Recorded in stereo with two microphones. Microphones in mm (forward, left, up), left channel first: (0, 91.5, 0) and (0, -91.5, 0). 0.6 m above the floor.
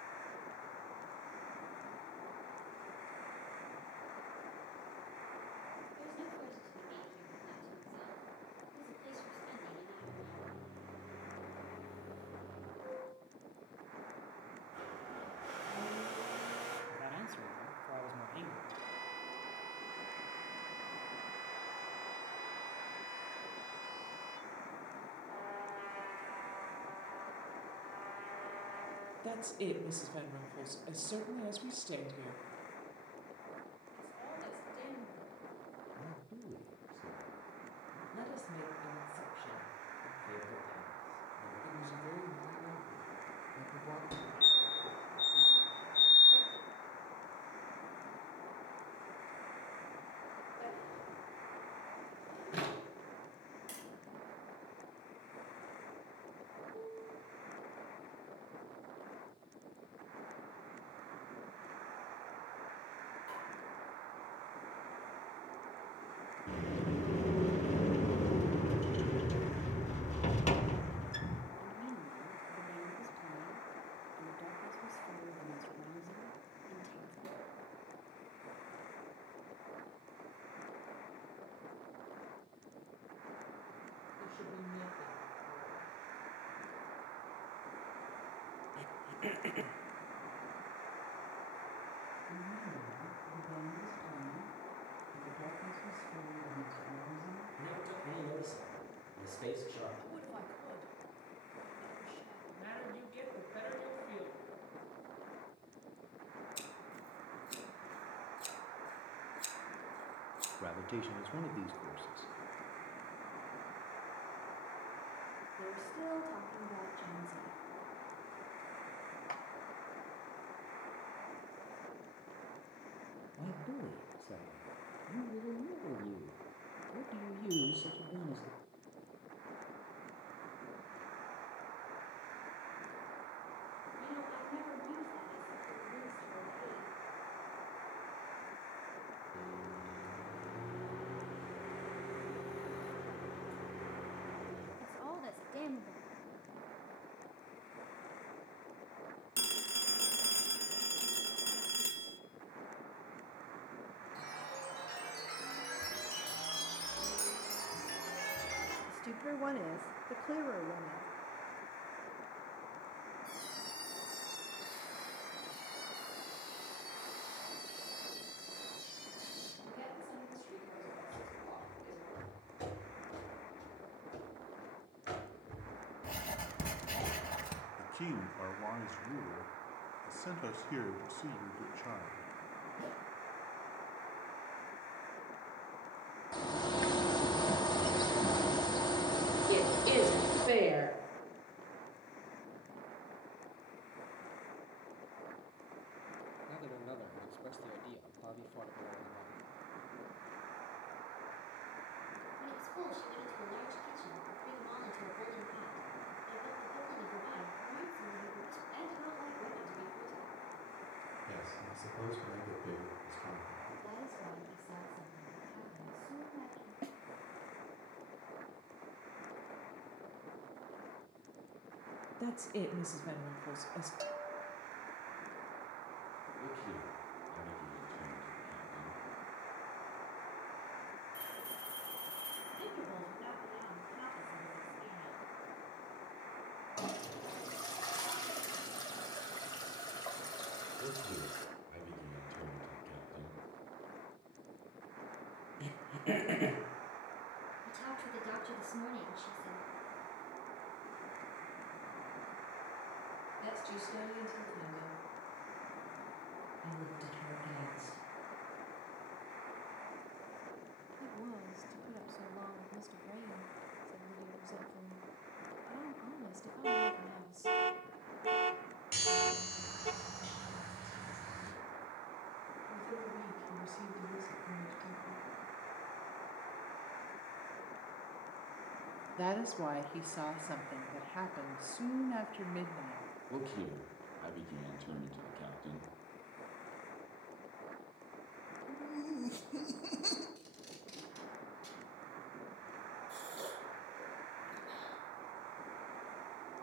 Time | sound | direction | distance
6.0 | a woman speaking | 75° left (ahead or behind) | 6 m
10.0 | a microwave | 30° left (ahead or behind) | 2.0 m
12.8 | a piano | 20° right (ahead or behind) | 1.2 m
14.7 | a blender | 75° left (ahead or behind) | 6.5 m
16.9 | a man speaking | 45° right (ahead or behind) | 0.8 m
18.7 | a violin | 20° right (ahead or behind) | 0.8 m
25.3 | a trumpet | 5° left (ahead or behind) | 3 m
29.2 | a woman speaking | 25° right (ahead or behind) | 1.2 m
33.9 | a woman speaking | 50° left (ahead or behind) | 4 m
36.0 | a man speaking | 10° right (ahead or behind) | 0.8 m
38.1 | a woman speaking | 75° left (ahead or behind) | 4 m
41.6 | a man speaking | 15° left (ahead or behind) | 1.2 m
44.1 | a fire alarm | 10° right (ahead or behind) | 2.5 m
50.6 | a drawer | 80° left | 2 m
53.7 | tapping | 75° left (ahead or behind) | 3 m
56.7 | a piano | 35° left (ahead or behind) | 2.5 m
63.3 | a pop | 65° left (ahead or behind) | 6.5 m
66.5 | a sliding door | 40° left (ahead or behind) | 0.7 m
71.6 | a woman speaking | 40° left (ahead or behind) | 1.1 m
77.2 | a pop | 80° left | 4.5 m
84.2 | a woman speaking | 55° left (ahead or behind) | 1.3 m
88.8 | throat clearing | 35° right (ahead or behind) | 0.5 m
92.3 | a woman speaking | 30° left (ahead or behind) | 2 m
97.6 | a man speaking | 50° left (ahead or behind) | 4.5 m
100.0 | a woman speaking | centre (ahead or behind) | 3 m
102.5 | a woman speaking | 80° left | 3.5 m
106.6 | scissors | 25° left (ahead or behind) | 1.4 m
110.6 | a man speaking | 10° right (ahead or behind) | 0.7 m
115.6 | a woman speaking | 15° left (ahead or behind) | 2 m
119.3 | a clap | 50° left (ahead or behind) | 1.1 m
123.4 | a man speaking | 30° left (ahead or behind) | 0.7 m
127.5 | a clink | 80° left | 6.5 m
134.0 | a woman speaking | 45° left (ahead or behind) | 2 m
139.3 | a microwave | 5° left (ahead or behind) | 1.1 m
144.8 | a woman speaking | 10° left (ahead or behind) | 0.6 m
149.4 | a phone ringing | 15° right (ahead or behind) | 0.6 m
154.2 | a chime | 60° left (ahead or behind) | 3.5 m
158.9 | a woman speaking | 5° right (ahead or behind) | 0.6 m
163.2 | a squeak | 50° left (ahead or behind) | 3 m
169.6 | a woman speaking | 60° left (ahead or behind) | 4.5 m
171.1 | running footsteps | 85° left | 6.5 m
176.0 | writing | 45° left (ahead or behind) | 0.9 m
177.8 | a man speaking | 15° left (ahead or behind) | 0.7 m
182.8 | a snare drum | 45° left (ahead or behind) | 4.5 m
186.3 | a bird | 25° left (ahead or behind) | 0.7 m
189.5 | a woman speaking | 20° right (ahead or behind) | 1.9 m
196.5 | a man speaking | 30° left (ahead or behind) | 0.7 m
202.4 | a woman speaking | 40° left (ahead or behind) | 4 m
208.7 | a woman speaking | 25° left (ahead or behind) | 3.5 m
211.3 | a man speaking | 40° left (ahead or behind) | 3.5 m
213.8 | a woman speaking | 25° left (ahead or behind) | 1.7 m
216.8 | a snare drum | 55° right (ahead or behind) | 0.7 m
222.2 | a woman speaking | 15° left (ahead or behind) | 0.7 m
224.0 | a bell | 20° right (ahead or behind) | 0.7 m
226.4 | a man speaking | 35° left (ahead or behind) | 4 m
231.1 | a bell | 75° left (ahead or behind) | 3 m
232.6 | a woman speaking | 50° left (ahead or behind) | 6.5 m
236.8 | a toilet flushing | 20° left (ahead or behind) | 1.0 m
240.8 | a man speaking | 55° right (ahead or behind) | 1.9 m
245.6 | throat clearing | 30° left (ahead or behind) | 2.5 m
247.7 | a woman speaking | 80° left | 6 m
253.4 | a woman speaking | 70° left (ahead or behind) | 6.5 m
256.6 | a woman speaking | 35° left (ahead or behind) | 3.5 m
261.0 | a woman speaking | 15° right (ahead or behind) | 1.1 m
266.6 | an alarm | 35° right (ahead or behind) | 0.5 m
268.9 | a chime | 55° left (ahead or behind) | 6 m
272.7 | a woman speaking | 10° left (ahead or behind) | 4 m
279.2 | a woman speaking | 10° right (ahead or behind) | 0.8 m
283.3 | a man speaking | 30° right (ahead or behind) | 1.0 m
288.7 | laughter | 15° left (ahead or behind) | 1.3 m
290.4 | tape being pulled | 70° left (ahead or behind) | 2 m
293.1 | a gasp | 75° left (ahead or behind) | 5 m